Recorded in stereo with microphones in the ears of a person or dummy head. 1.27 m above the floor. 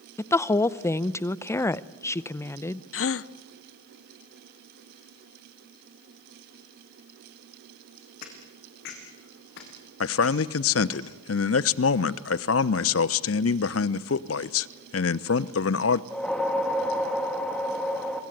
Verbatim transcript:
Get the whole thing to a carrot, she commanded. I finally consented, and the next moment I found myself standing behind the footlights and in front of an audience.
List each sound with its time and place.
0.2 s a woman speaking: 10° left (ahead or behind), 0.5 m
2.9 s a gasp: 60° left (ahead or behind), 0.6 m
8.2 s footsteps: 45° left (ahead or behind), 3.5 m; by 11.0 s 75° left (ahead or behind), 6.5 m
10.0 s a man speaking: 70° left (ahead or behind), 0.8 m
16.1 s a whoosh: centre (ahead or behind), 2.5 m